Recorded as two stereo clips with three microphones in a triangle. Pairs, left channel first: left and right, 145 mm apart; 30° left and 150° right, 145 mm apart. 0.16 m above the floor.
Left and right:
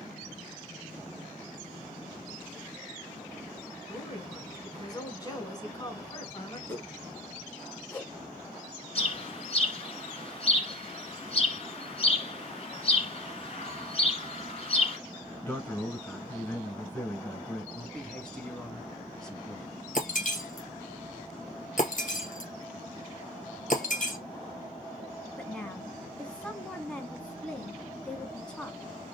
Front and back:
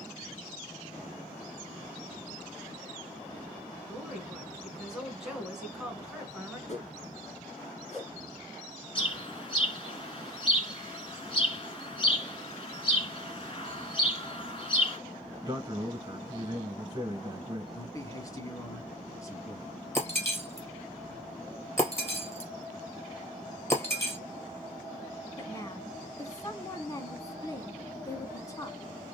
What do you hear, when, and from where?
3.9 s a woman speaking: 125° left, 1.8 m
6.7 s a whoosh: 25° left, 1.9 m
8.9 s a bird: 65° left, 1.6 m
15.4 s a man speaking: 165° left, 1.4 m
17.8 s a man speaking: 15° left, 1.1 m
19.9 s breaking glass: 100° left, 1.7 m
25.4 s a woman speaking: 20° left, 1.2 m